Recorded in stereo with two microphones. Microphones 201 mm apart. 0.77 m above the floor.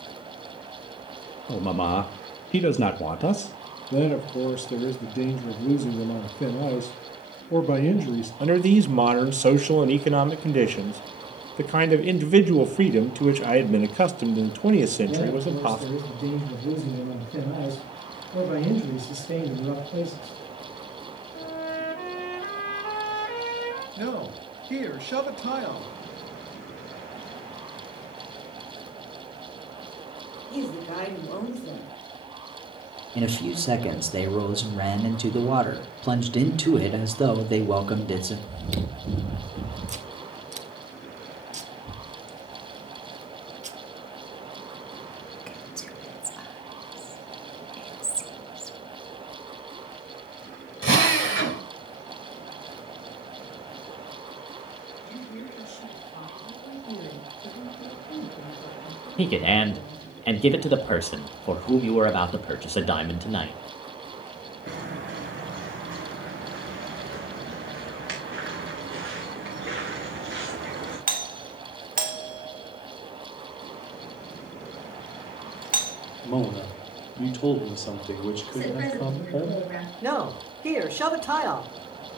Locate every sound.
1.5 s a man speaking: 35° left (ahead or behind), 0.7 m
3.9 s a man speaking: 40° left (ahead or behind), 0.9 m
8.4 s a man speaking: 40° right (ahead or behind), 0.8 m
15.1 s a man speaking: 75° right (ahead or behind), 6 m
21.3 s a trumpet: 60° left (ahead or behind), 3.5 m
24.0 s a man speaking: 60° right (ahead or behind), 1.3 m
30.5 s a woman speaking: 35° left (ahead or behind), 3.5 m
33.1 s a man speaking: 25° right (ahead or behind), 1.4 m
38.5 s chewing: 35° right (ahead or behind), 1.1 m
45.5 s whispering: 5° left (ahead or behind), 1.3 m
50.8 s a drill: 80° left, 2.5 m
55.0 s a woman speaking: 70° left (ahead or behind), 7 m
56.6 s a woman speaking: 70° left (ahead or behind), 3 m
59.2 s a man speaking: 30° left (ahead or behind), 0.9 m
64.7 s footsteps: 65° right (ahead or behind), 2.5 m; by 71.0 s 75° right (ahead or behind), 6 m
71.1 s a doorbell: 45° right (ahead or behind), 1.8 m
76.2 s a man speaking: 25° left (ahead or behind), 1.8 m
78.5 s a woman speaking: 65° right (ahead or behind), 8 m
80.0 s a man speaking: 10° right (ahead or behind), 1.7 m